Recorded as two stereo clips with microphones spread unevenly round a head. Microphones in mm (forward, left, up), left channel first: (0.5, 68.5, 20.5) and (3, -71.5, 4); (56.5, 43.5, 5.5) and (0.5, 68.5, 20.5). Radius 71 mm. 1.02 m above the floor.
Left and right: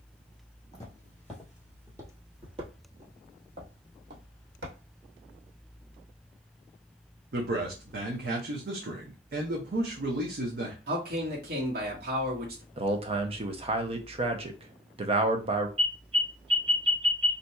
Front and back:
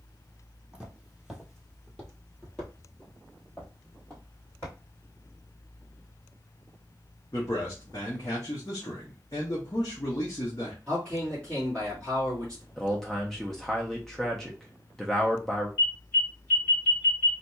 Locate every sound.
0.7 s footsteps: 115° left, 1.1 m; by 4.8 s 100° right, 2 m
7.3 s a man speaking: 75° right, 0.7 m
10.9 s a man speaking: 100° right, 1.4 m
12.8 s a man speaking: 95° right, 0.5 m
15.8 s an alarm: 65° right, 2 m